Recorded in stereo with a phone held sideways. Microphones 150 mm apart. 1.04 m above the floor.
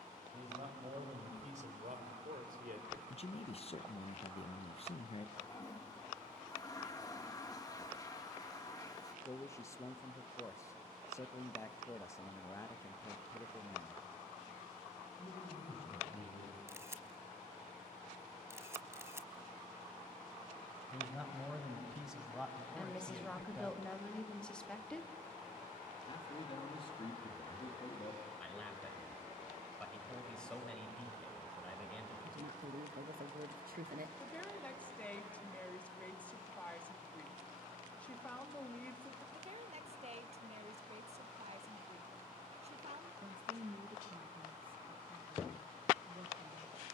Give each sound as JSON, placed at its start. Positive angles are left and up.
{"t": 0.3, "sound": "a man speaking", "side_deg": -45, "distance_m": 5.0}
{"t": 3.1, "sound": "a man speaking", "side_deg": 45, "distance_m": 0.9}
{"t": 5.4, "sound": "a toilet flushing", "side_deg": 25, "distance_m": 1.1}
{"t": 9.2, "sound": "a man speaking", "side_deg": 20, "distance_m": 0.9}
{"t": 15.2, "sound": "a man speaking", "side_deg": 55, "distance_m": 7.0}
{"t": 16.7, "sound": "a camera shutter", "side_deg": -20, "distance_m": 1.1}
{"t": 20.9, "sound": "a man speaking", "side_deg": -5, "distance_m": 5.5}
{"t": 22.8, "sound": "a woman speaking", "side_deg": 5, "distance_m": 1.6}
{"t": 26.1, "sound": "a man speaking", "side_deg": 35, "distance_m": 2.5}
{"t": 28.4, "sound": "a man speaking", "side_deg": 5, "distance_m": 5.0}
{"t": 32.2, "sound": "a woman speaking", "side_deg": -75, "distance_m": 0.9}
{"t": 34.2, "sound": "a woman speaking", "side_deg": 10, "distance_m": 2.0}
{"t": 39.3, "sound": "a woman speaking", "side_deg": -45, "distance_m": 0.9}
{"t": 43.2, "sound": "a woman speaking", "side_deg": -35, "distance_m": 1.0}